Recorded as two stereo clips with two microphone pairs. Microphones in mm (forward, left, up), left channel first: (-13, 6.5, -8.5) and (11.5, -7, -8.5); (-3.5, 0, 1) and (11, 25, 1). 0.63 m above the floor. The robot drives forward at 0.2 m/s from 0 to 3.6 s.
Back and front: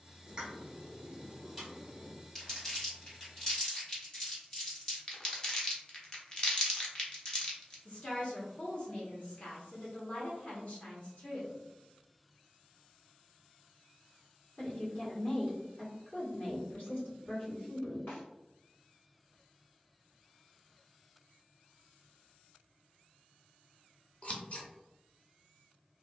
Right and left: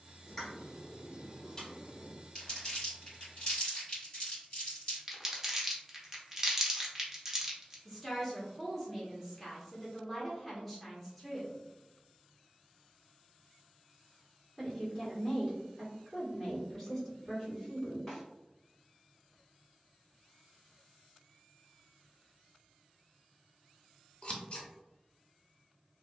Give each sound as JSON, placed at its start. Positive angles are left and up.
{"t": 0.3, "sound": "a pop", "azimuth_deg": -60, "distance_m": 1.0}
{"t": 2.4, "sound": "crumpling", "azimuth_deg": -155, "distance_m": 1.5}
{"t": 5.1, "sound": "crumpling", "azimuth_deg": 115, "distance_m": 0.7}
{"t": 7.8, "sound": "a woman speaking", "azimuth_deg": 145, "distance_m": 0.8}
{"t": 14.6, "sound": "a woman speaking", "azimuth_deg": 155, "distance_m": 1.4}
{"t": 18.1, "sound": "a snare drum", "azimuth_deg": 165, "distance_m": 1.6}
{"t": 24.2, "sound": "scissors", "azimuth_deg": -170, "distance_m": 0.5}